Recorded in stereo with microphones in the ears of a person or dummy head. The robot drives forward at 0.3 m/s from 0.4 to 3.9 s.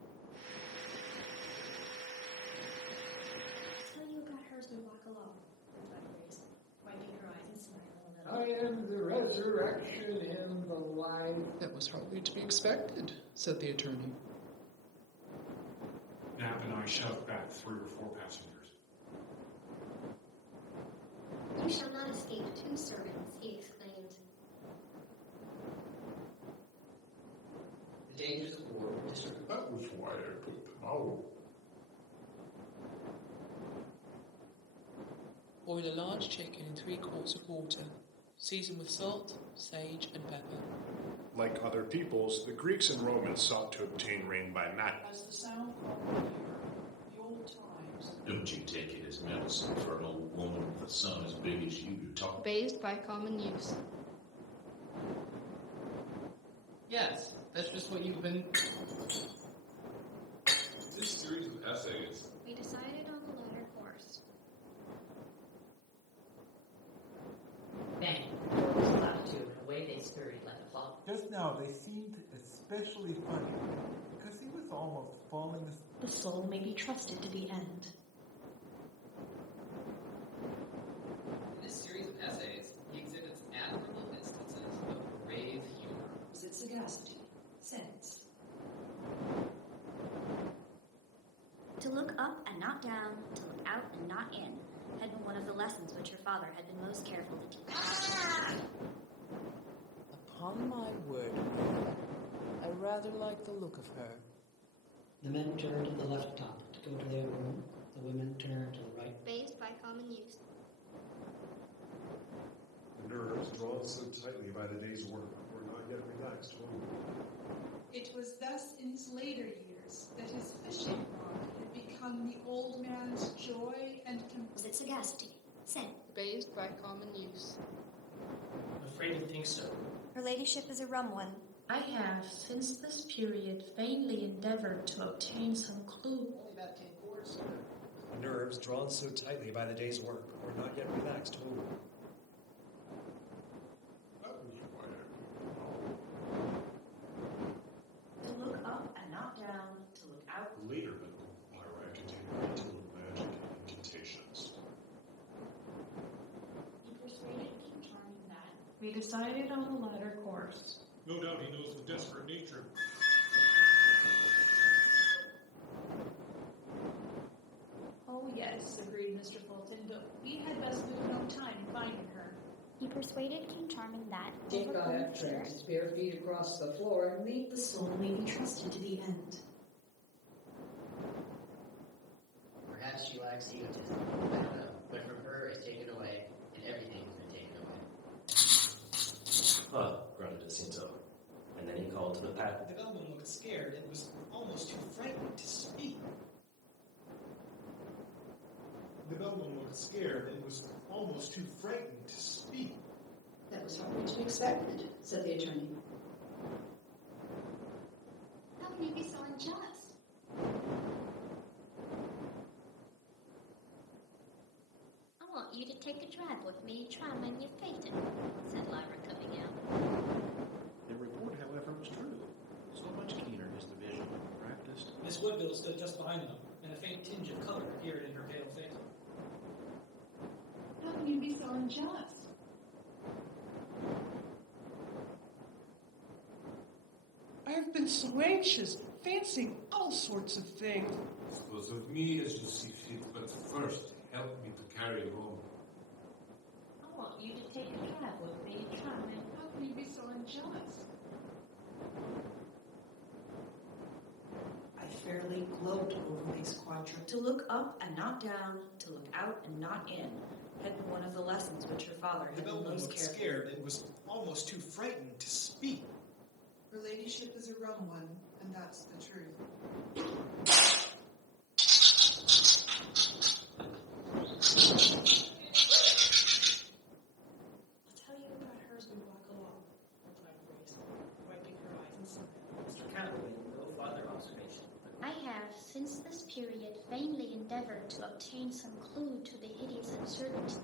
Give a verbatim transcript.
So you got her to walk alone, replied Grace, wiping her eyes and smiling a little. I am the resurrection and the life. That was hardly to be expected, said the attorney. Knapp and I shoved back three or four passengers. You shall not escape two servants, he exclaimed. The dangers of war were distant. That was why I put them out. Boil a large chicken in three quarts of water. Season with salt, sage, and pepper. Like other peoples, the Greeks and Romans sought to obtain rain by magic. As the sound from the old times. Don't you take it as medicine for an old woman with a son as big as you to talk. Based by common use. Yes, that's just what you've been. This series of essays. We decided on the latter course. Bang. Latitude and away they scurried like a flock. Just now they seemed especially funny because he was almost falling asleep. The soul may be trusted to the end. In this series of essays, he exhibits admirable instances of grave humor. Was it sagacity? Sense? To look up and not down, to look out and not in, had been one of the lessons which her father had been most careful to teach. Ah! Upon my word, I rather like the look of her. The men turned to the left top to go to their room. The women turned to the right. Based by common use. The nerves, drawn so tightly by the day's work, were not yet relaxed home. It was thus in his later years that his fishing rod had become the old man's joy and comfort. Was it sagacity? Sense? Based by common use. I'm afraid to think so. Her ladyship is a rum one. I have, since this period, vainly endeavored to obtain some clue. Only about ten quarters, sir. The nerves, drawn so tightly by the day's work, were not yet relaxed home. That was why I To look up and not down, to look out. The later medical papyri contain a great deal of magic and incantations. He persuaded King Charming that we decided on the latter course. No doubt he knows the desperate nature. Oh, yes, agreed Mister Fulton, but we had best lose no time finding her. He persuaded King Charming that... Take I have tracked his bare feet across the floor and leave the soul may be trusted to the end. Perhaps she lacks egotism. I don't know. But from her is taken away, and everything has been taken away. Huh, grunted Jacinto. And then he called to the pack. The bellman looked scared and was almost too frightened to speak. The bellman looked scared and was almost too frightened to speak. That was hardly to be expected, said the attorney. How can you be so unjust? I want you to take a drive with me and try my new phaeton, said Lyra coming out. The report, however, was true. So much keener is the vision when practiced. Miss Woodville stood just behind them, and a faint tinge of color appeared in her pale face. How can you be so unjust? I have been so anxious, fancying all sorts of things. Dispose of me as you see fit, but first help me to carry you home. I want you to take a drive with me and try me. How can you be so unjust? I fairly gloat over these quadrants. To look up and not down, to look out and not in, had been one of the lessons which her father had been most careful. Scared and was almost too frightened to speak. Her ladyship is a rum one, and that's the truth. I'll tell you about her as we walk along, replied Grace, wiping her eyes and smiling. Mister Calloway, no further observation. I have, since this period, vainly endeavored to obtain some clue to the hideous uncertainty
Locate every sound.
3.8 s a woman speaking: 65° left (ahead or behind), 2 m
8.2 s a man speaking: 45° left (ahead or behind), 1.4 m
11.6 s a woman speaking: 65° right (ahead or behind), 0.5 m
16.4 s a man speaking: 70° left (ahead or behind), 3 m
21.6 s a woman speaking: 80° left, 1.9 m
28.1 s a man speaking: 55° right (ahead or behind), 2.5 m
29.5 s a man speaking: 75° left (ahead or behind), 2.5 m
35.7 s a woman speaking: 30° left (ahead or behind), 0.7 m
41.3 s a man speaking: 65° right (ahead or behind), 0.6 m
45.0 s a woman speaking: 30° right (ahead or behind), 3 m
48.3 s a man speaking: 80° left, 1.9 m
52.4 s a woman speaking: centre (ahead or behind), 0.7 m
56.9 s a man speaking: 70° right (ahead or behind), 1.3 m
58.5 s breaking glass: 20° left (ahead or behind), 2 m
60.9 s a man speaking: 55° right (ahead or behind), 1.4 m
62.4 s a woman speaking: 75° right (ahead or behind), 0.8 m
68.0 s a man speaking: 60° left (ahead or behind), 1.3 m
71.1 s a man speaking: 15° right (ahead or behind), 0.6 m
76.0 s a woman speaking: 5° right (ahead or behind), 1.2 m
81.5 s a man speaking: 85° left, 3.5 m
86.3 s a woman speaking: 65° right (ahead or behind), 3 m
91.8 s a woman speaking: 75° right (ahead or behind), 0.6 m
97.7 s a cat meowing: centre (ahead or behind), 0.9 m
100.1 s a woman speaking: 15° left (ahead or behind), 0.5 m
105.2 s a man speaking: 60° left (ahead or behind), 3 m
109.2 s a woman speaking: 75° right (ahead or behind), 0.6 m
113.0 s a man speaking: 25° left (ahead or behind), 1.3 m
117.9 s a woman speaking: 60° left (ahead or behind), 2.5 m
124.5 s a woman speaking: 80° left, 1.2 m
126.1 s a woman speaking: 25° left (ahead or behind), 0.6 m
128.8 s a man speaking: 75° left (ahead or behind), 3.5 m
130.2 s a woman speaking: 15° left (ahead or behind), 0.6 m
131.7 s a woman speaking: 70° right (ahead or behind), 1.0 m
136.3 s a man speaking: 25° right (ahead or behind), 1.8 m
138.1 s a man speaking: 50° left (ahead or behind), 1.0 m
144.2 s a man speaking: 40° left (ahead or behind), 2 m
148.2 s a woman speaking: 15° right (ahead or behind), 2 m
150.6 s a man speaking: 55° right (ahead or behind), 1.5 m
156.8 s a woman speaking: 50° right (ahead or behind), 1.7 m
158.8 s a woman speaking: 10° right (ahead or behind), 1.6 m
161.1 s a man speaking: 85° right, 1.5 m
162.8 s a flute: 80° left, 3.5 m
168.1 s a woman speaking: 25° left (ahead or behind), 1.1 m
172.8 s a woman speaking: 10° left (ahead or behind), 0.6 m
174.5 s a woman speaking: 65° left (ahead or behind), 1.2 m
177.5 s a woman speaking: 85° left, 3.5 m
182.7 s a man speaking: 25° right (ahead or behind), 2.5 m
188.3 s writing: 30° left (ahead or behind), 0.8 m
189.7 s a man speaking: 45° right (ahead or behind), 1.7 m
192.6 s a man speaking: 65° left (ahead or behind), 2 m
199.0 s a man speaking: 60° left (ahead or behind), 1.1 m
203.5 s a woman speaking: 80° left, 2 m
208.6 s a woman speaking: 80° right, 1.5 m
215.2 s a woman speaking: 65° left (ahead or behind), 0.9 m
220.9 s a man speaking: 45° right (ahead or behind), 0.6 m
225.0 s a man speaking: 60° left (ahead or behind), 4 m
230.8 s a woman speaking: 35° right (ahead or behind), 3 m
237.5 s a woman speaking: 55° right (ahead or behind), 0.6 m
241.3 s a man speaking: 70° left (ahead or behind), 3 m
246.8 s a woman speaking: 45° left (ahead or behind), 1.1 m
249.3 s a woman speaking: 65° right (ahead or behind), 0.9 m
254.8 s a woman speaking: 75° left (ahead or behind), 2.5 m
257.1 s a woman speaking: 75° left (ahead or behind), 1.4 m
262.3 s a man speaking: 70° left (ahead or behind), 1.2 m
266.7 s a woman speaking: 50° left (ahead or behind), 2 m
269.9 s a crack: 30° right (ahead or behind), 1.7 m
271.6 s a bird: 55° right (ahead or behind), 2.5 m
277.9 s a woman speaking: 75° left (ahead or behind), 2.5 m
282.6 s a man speaking: 75° left (ahead or behind), 2 m
285.0 s a woman speaking: 5° left (ahead or behind), 1.2 m